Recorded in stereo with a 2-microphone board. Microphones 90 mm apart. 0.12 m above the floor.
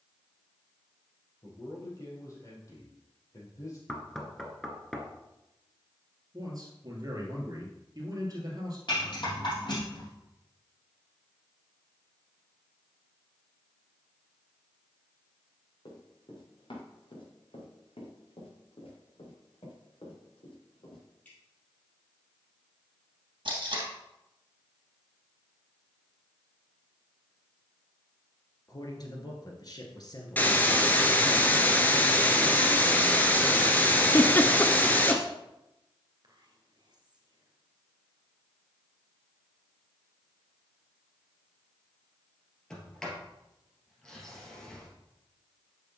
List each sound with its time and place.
1.4 s a man speaking: 35° left (ahead or behind), 3.5 m
3.9 s knocking: 5° left (ahead or behind), 1.1 m
6.3 s a man speaking: 45° right (ahead or behind), 2.5 m
8.9 s a rattle: 60° left (ahead or behind), 4 m
15.8 s running footsteps: 60° left (ahead or behind), 3.5 m; by 21.0 s 80° left, 4.5 m
21.2 s dripping: 15° left (ahead or behind), 3.5 m
23.4 s tape being pulled: 60° right (ahead or behind), 3 m
28.7 s a man speaking: 45° left (ahead or behind), 1.8 m
30.4 s a hiss: 20° left (ahead or behind), 0.9 m
34.1 s a giggle: 25° left (ahead or behind), 0.5 m
36.2 s whispering: 50° right (ahead or behind), 2 m
42.7 s a sliding door: 5° left (ahead or behind), 3 m